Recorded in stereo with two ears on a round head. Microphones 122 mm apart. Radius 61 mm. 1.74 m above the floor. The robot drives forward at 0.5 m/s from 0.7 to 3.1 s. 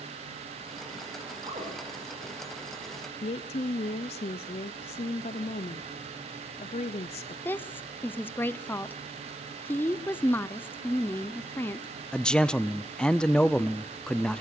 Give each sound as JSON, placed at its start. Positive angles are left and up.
{"t": 1.4, "sound": "a woman speaking", "side_deg": -30, "distance_m": 5.5}
{"t": 3.2, "sound": "a woman speaking", "side_deg": 45, "distance_m": 0.6}
{"t": 7.5, "sound": "a woman speaking", "side_deg": 15, "distance_m": 0.6}
{"t": 12.1, "sound": "a man speaking", "side_deg": 5, "distance_m": 0.6}